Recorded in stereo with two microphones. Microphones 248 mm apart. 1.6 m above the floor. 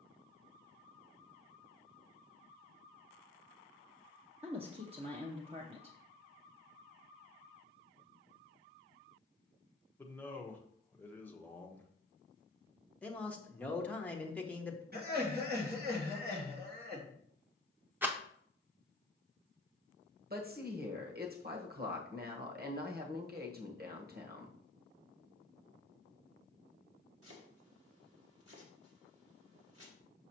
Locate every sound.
4.4 s a woman speaking: 25° right (ahead or behind), 0.6 m
10.0 s a man speaking: 5° left (ahead or behind), 1.0 m
13.0 s a man speaking: 5° left (ahead or behind), 1.0 m
14.9 s laughter: 40° right (ahead or behind), 2.5 m
18.0 s a rattle: 10° right (ahead or behind), 0.7 m
20.3 s a woman speaking: 40° right (ahead or behind), 1.2 m
27.2 s chopping: 65° right (ahead or behind), 1.7 m